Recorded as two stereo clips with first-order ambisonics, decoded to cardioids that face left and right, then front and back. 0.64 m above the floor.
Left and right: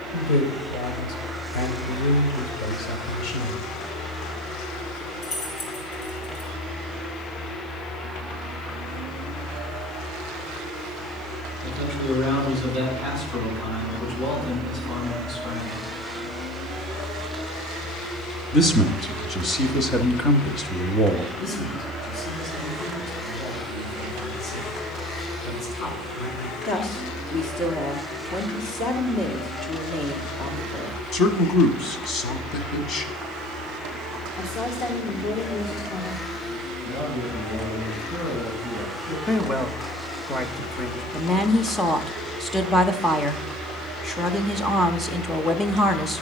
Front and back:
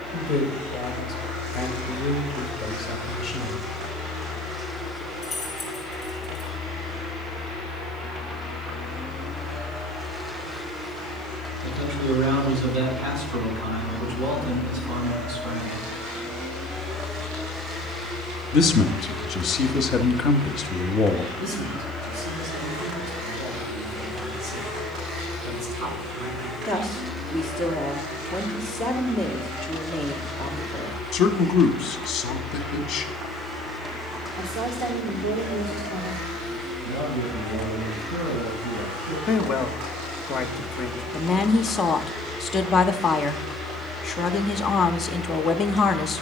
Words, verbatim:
build paths and create digital separation. The realities of that pastoral kind, which Walton is far more describing. This meant Josephus had encompassed with a wall. This meant Josephus had encompassed with a wall. But it's top, right? Thus, we still have twenty-seven minutes to remain on the board. Certain groups sought the headship. I saw standing in the building in this corner. Very well. The man he sought stood by the fire, shrugging his arms into a webbing harness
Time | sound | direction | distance
0.1 | a man speaking | 60° left | 3 m
5.2 | keys jangling | 65° left | 3.5 m
11.6 | a man speaking | 140° left | 5 m
18.5 | a man speaking | 30° left | 0.9 m
21.4 | a man speaking | 130° left | 5.5 m
26.6 | a woman speaking | 100° left | 1.4 m
31.1 | a man speaking | 45° left | 1.2 m
34.3 | a woman speaking | 135° left | 1.3 m
36.8 | a man speaking | 155° left | 4.5 m
39.3 | a man speaking | 35° left | 0.7 m
41.1 | a woman speaking | 35° left | 0.6 m